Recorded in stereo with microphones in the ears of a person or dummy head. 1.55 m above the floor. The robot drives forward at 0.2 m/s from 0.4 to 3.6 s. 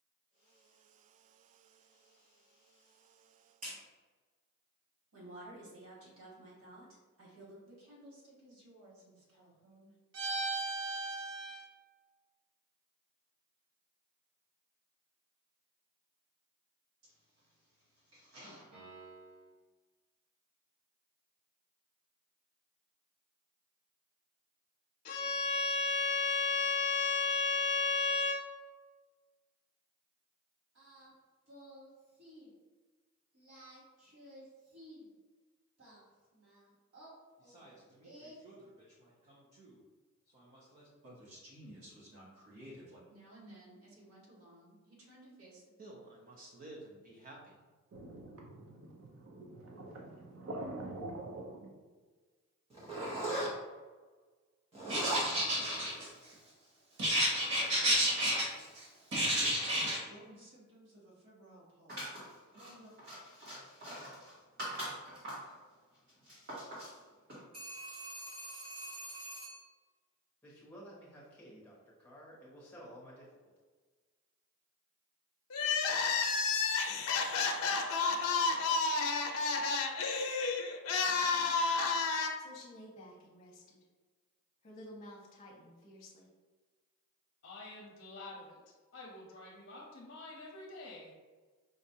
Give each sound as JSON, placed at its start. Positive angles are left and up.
{"t": 3.6, "sound": "a clap", "side_deg": -40, "distance_m": 1.2}
{"t": 5.1, "sound": "a woman speaking", "side_deg": -80, "distance_m": 1.3}
{"t": 7.7, "sound": "a woman speaking", "side_deg": -80, "distance_m": 1.6}
{"t": 10.1, "sound": "a violin", "side_deg": -70, "distance_m": 0.5}
{"t": 17.0, "sound": "a zipper", "side_deg": -75, "distance_m": 1.8}
{"t": 18.7, "sound": "a piano", "side_deg": -55, "distance_m": 1.6}
{"t": 25.1, "sound": "a violin", "side_deg": 50, "distance_m": 0.8}
{"t": 30.8, "sound": "singing", "side_deg": -65, "distance_m": 1.5}
{"t": 37.4, "sound": "a man speaking", "side_deg": -35, "distance_m": 0.7}
{"t": 41.0, "sound": "a man speaking", "side_deg": -75, "distance_m": 1.6}
{"t": 43.1, "sound": "a woman speaking", "side_deg": -80, "distance_m": 1.6}
{"t": 45.8, "sound": "a man speaking", "side_deg": -45, "distance_m": 0.6}
{"t": 47.9, "sound": "a splash", "side_deg": -80, "distance_m": 0.6}
{"t": 52.7, "sound": "a zipper", "side_deg": -30, "distance_m": 0.8}
{"t": 54.9, "sound": "writing", "side_deg": -70, "distance_m": 1.8}
{"t": 60.1, "sound": "a woman speaking", "side_deg": -70, "distance_m": 1.9}
{"t": 61.9, "sound": "scissors", "side_deg": -60, "distance_m": 1.5}
{"t": 67.5, "sound": "a phone ringing", "side_deg": -50, "distance_m": 1.6}
{"t": 70.4, "sound": "a man speaking", "side_deg": 10, "distance_m": 1.0}
{"t": 75.5, "sound": "crying", "side_deg": 80, "distance_m": 0.6}
{"t": 82.4, "sound": "a woman speaking", "side_deg": 35, "distance_m": 0.8}
{"t": 87.4, "sound": "a woman speaking", "side_deg": 60, "distance_m": 0.7}